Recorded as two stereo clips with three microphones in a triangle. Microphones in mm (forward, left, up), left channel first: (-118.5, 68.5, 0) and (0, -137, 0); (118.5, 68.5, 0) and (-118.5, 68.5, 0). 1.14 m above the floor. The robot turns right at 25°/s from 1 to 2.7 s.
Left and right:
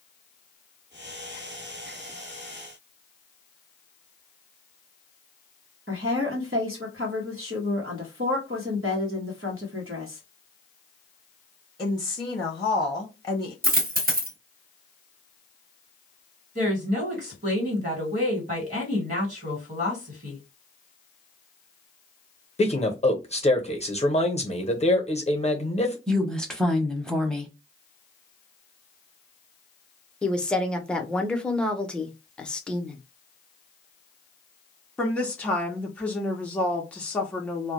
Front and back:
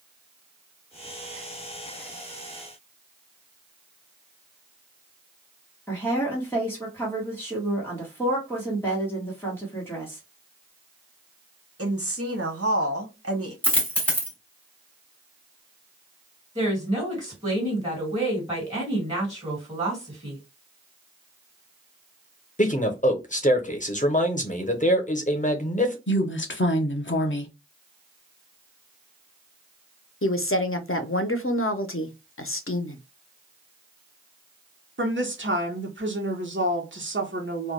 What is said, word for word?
Her hair and face were covered with sugar, and a fork was embedded in the front of her dress. In Sina Hall, and the... There is no explaining that away by any natural philosophy. Speaking of oak staircases reminds me that there is a magnificent... You must find them for me. He was setting up that wonderful novelty, a steeman. From this time, the prisoner resolved to suffer no longer.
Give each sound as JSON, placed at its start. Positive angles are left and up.
{"t": 5.9, "sound": "a woman speaking", "azimuth_deg": -80, "distance_m": 0.8}
{"t": 11.8, "sound": "a woman speaking", "azimuth_deg": -170, "distance_m": 1.1}
{"t": 13.6, "sound": "a dropped coin", "azimuth_deg": -80, "distance_m": 0.9}
{"t": 16.6, "sound": "a woman speaking", "azimuth_deg": -110, "distance_m": 1.4}
{"t": 22.6, "sound": "a man speaking", "azimuth_deg": 60, "distance_m": 0.7}
{"t": 26.1, "sound": "a woman speaking", "azimuth_deg": 35, "distance_m": 0.7}
{"t": 30.2, "sound": "a woman speaking", "azimuth_deg": 35, "distance_m": 0.5}
{"t": 35.0, "sound": "a woman speaking", "azimuth_deg": -155, "distance_m": 0.7}